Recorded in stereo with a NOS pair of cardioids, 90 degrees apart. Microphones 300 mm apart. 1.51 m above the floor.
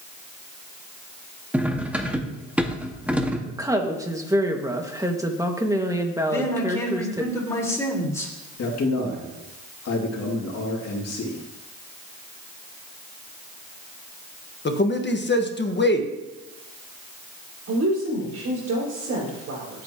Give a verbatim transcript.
Cut, which is very rough, has a bacchanalian ballad then characteristic. Then I can't repent of my sins. Chapter nine. I become an R M C. The committee says to wait. Hallucinations don't scent flowers.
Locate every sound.
1.5 s cutlery clinking: 5° right, 1.8 m
3.5 s a woman speaking: 10° right, 2 m
6.2 s a man speaking: 10° left, 4.5 m
8.6 s a man speaking: 55° left, 2.5 m
14.7 s a man speaking: 35° left, 1.6 m
17.7 s a woman speaking: 55° right, 5.5 m